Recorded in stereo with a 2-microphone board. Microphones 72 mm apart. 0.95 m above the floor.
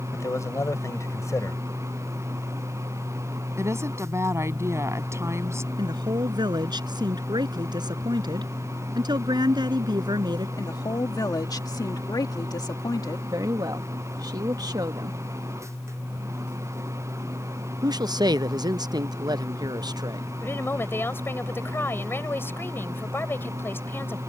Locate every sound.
0.1 s a man speaking: 45° left (ahead or behind)
3.6 s a woman speaking: 40° right (ahead or behind)
5.8 s a woman speaking: 80° right
10.6 s a woman speaking: 65° left (ahead or behind)
13.3 s a woman speaking: 60° right (ahead or behind)
17.8 s a man speaking: 65° right (ahead or behind)
20.4 s a woman speaking: 30° left (ahead or behind)